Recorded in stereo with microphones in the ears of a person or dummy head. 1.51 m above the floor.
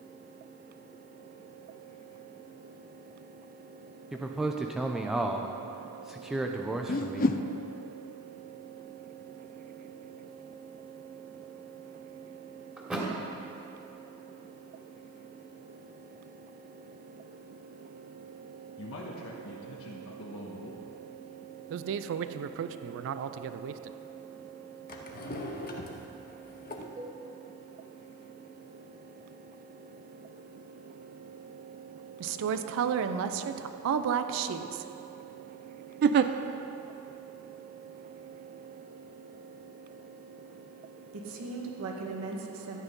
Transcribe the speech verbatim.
You propose to tell me I'll secure a divorce from you. You might attract the attention of the lone wolf. Those days for which you reproached me were not altogether wasted. Restores color and luster to all black shoes. It seemed like an immense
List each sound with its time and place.
4.1 s a man speaking: centre (ahead or behind), 0.8 m
6.9 s a whoosh: 40° left (ahead or behind), 0.6 m
12.8 s a thud: 5° right (ahead or behind), 2 m
18.8 s a man speaking: 70° left (ahead or behind), 1.3 m
21.7 s a man speaking: 55° right (ahead or behind), 0.5 m
24.9 s a drawer: 45° left (ahead or behind), 1.0 m
27.0 s a cowbell: 25° right (ahead or behind), 1.6 m
32.2 s a woman speaking: 65° right (ahead or behind), 0.8 m
36.0 s a giggle: 50° right (ahead or behind), 0.6 m
41.1 s a woman speaking: 80° right, 2 m